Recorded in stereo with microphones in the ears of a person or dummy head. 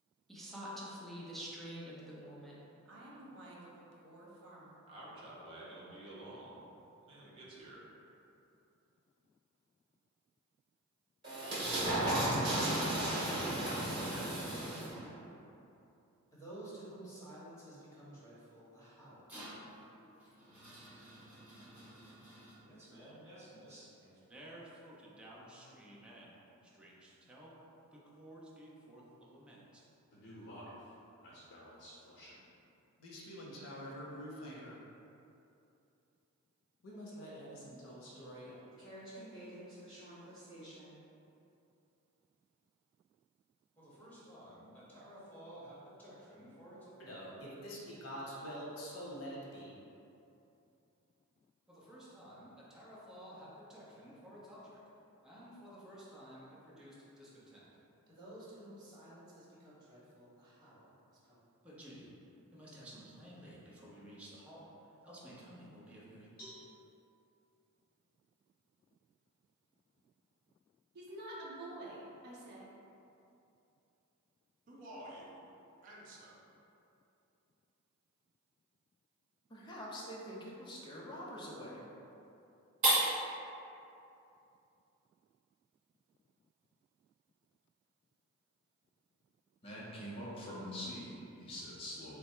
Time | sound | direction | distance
0.3 | a woman speaking | 5° left (ahead or behind) | 0.9 m
2.9 | a woman speaking | 60° right (ahead or behind) | 0.9 m
4.9 | a man speaking | 30° right (ahead or behind) | 0.9 m
11.2 | an explosion | 25° right (ahead or behind) | 1.9 m
16.3 | a man speaking | 25° left (ahead or behind) | 1.3 m
19.3 | a rattle | centre (ahead or behind) | 1.4 m
22.6 | a man speaking | 10° right (ahead or behind) | 1.8 m
24.3 | a man speaking | centre (ahead or behind) | 0.6 m
30.1 | a man speaking | 65° left (ahead or behind) | 0.9 m
33.0 | a man speaking | 80° left | 0.7 m
36.8 | a woman speaking | 80° left | 1.1 m
38.7 | a woman speaking | 5° left (ahead or behind) | 1.3 m
43.8 | a man speaking | 15° left (ahead or behind) | 1.5 m
47.0 | a man speaking | 85° left | 0.9 m
51.7 | a man speaking | centre (ahead or behind) | 1.0 m
58.1 | a man speaking | 20° right (ahead or behind) | 1.8 m
61.6 | a man speaking | 5° right (ahead or behind) | 1.0 m
66.4 | a cowbell | 55° left (ahead or behind) | 1.2 m
71.0 | a woman speaking | 55° right (ahead or behind) | 0.7 m
74.7 | a man speaking | 45° right (ahead or behind) | 0.6 m
79.5 | a man speaking | 35° left (ahead or behind) | 0.6 m
82.8 | breaking glass | 30° right (ahead or behind) | 1.8 m
89.6 | a man speaking | 35° left (ahead or behind) | 0.8 m